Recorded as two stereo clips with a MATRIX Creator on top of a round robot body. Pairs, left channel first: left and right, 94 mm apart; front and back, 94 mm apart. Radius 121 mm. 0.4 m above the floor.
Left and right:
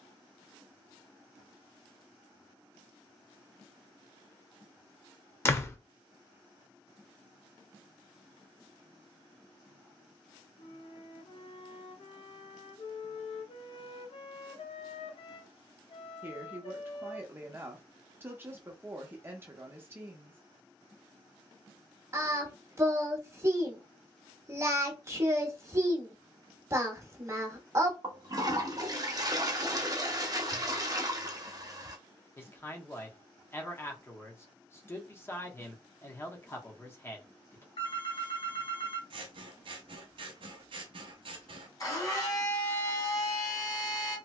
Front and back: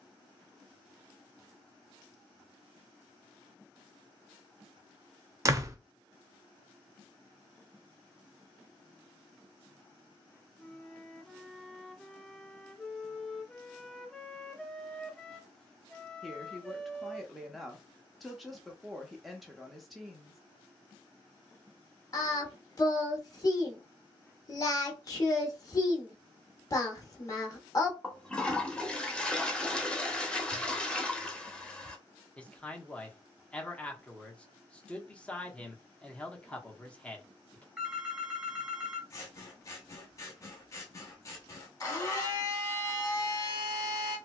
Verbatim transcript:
Here he worked quietly enough till just before he entered on his teens. Appelsien, laat je zien, pas maar op. His kind wife, ever afterwards, stood beside him and held a cup over his head.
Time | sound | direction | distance
5.5 | a door slam | 140° left | 0.7 m
10.6 | a flute | 85° left | 0.6 m
16.2 | a woman speaking | 90° right | 0.8 m
22.1 | singing | 40° right | 1.0 m
28.0 | a toilet flushing | 75° right | 1.0 m
32.4 | a man speaking | 65° left | 1.1 m
37.8 | a phone ringing | 95° left | 1.5 m
39.1 | scissors | 60° right | 0.5 m
41.8 | a blender | 45° left | 1.8 m